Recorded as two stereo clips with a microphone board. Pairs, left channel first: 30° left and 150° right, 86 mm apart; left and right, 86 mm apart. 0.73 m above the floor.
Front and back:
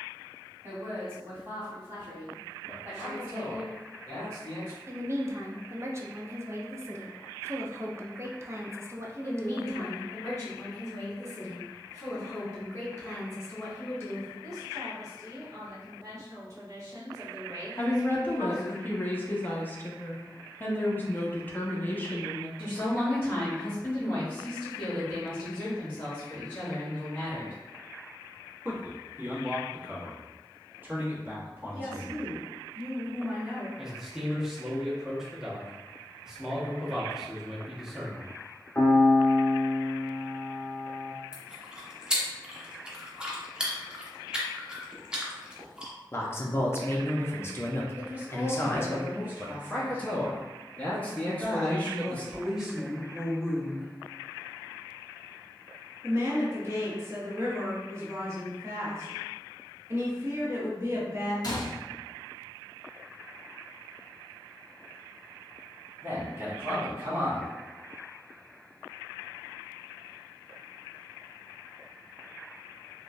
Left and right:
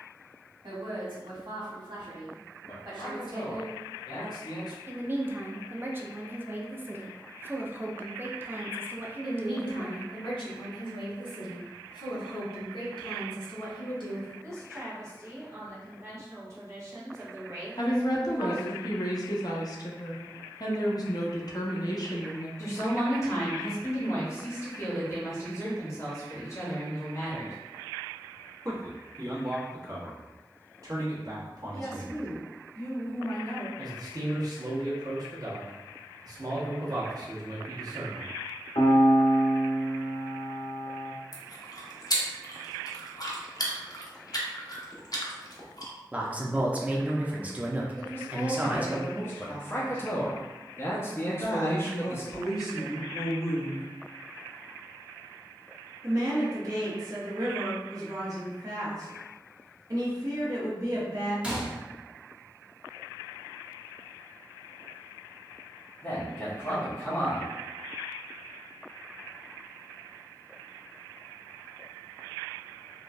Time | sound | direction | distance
0.6 | a woman speaking | 90° right | 1.6 m
2.7 | a man speaking | 95° left | 1.7 m
4.9 | a woman speaking | 135° right | 0.5 m
9.2 | a woman speaking | 90° left | 1.7 m
14.4 | a woman speaking | 125° right | 1.2 m
17.8 | a woman speaking | 90° left | 0.7 m
22.6 | a woman speaking | 75° left | 1.2 m
28.6 | a man speaking | 90° right | 1.3 m
31.7 | a woman speaking | 135° left | 2.0 m
33.8 | a man speaking | 70° right | 1.0 m
38.8 | a piano | 100° left | 0.8 m
41.3 | chewing | 130° left | 0.7 m
46.1 | a man speaking | 20° right | 0.6 m
48.0 | a woman speaking | 145° left | 1.3 m
49.4 | a man speaking | 85° left | 0.6 m
51.2 | a woman speaking | 125° left | 1.5 m
56.0 | a woman speaking | 105° right | 1.3 m
61.4 | a gunshot | 15° right | 0.7 m
66.0 | a man speaking | 150° left | 1.7 m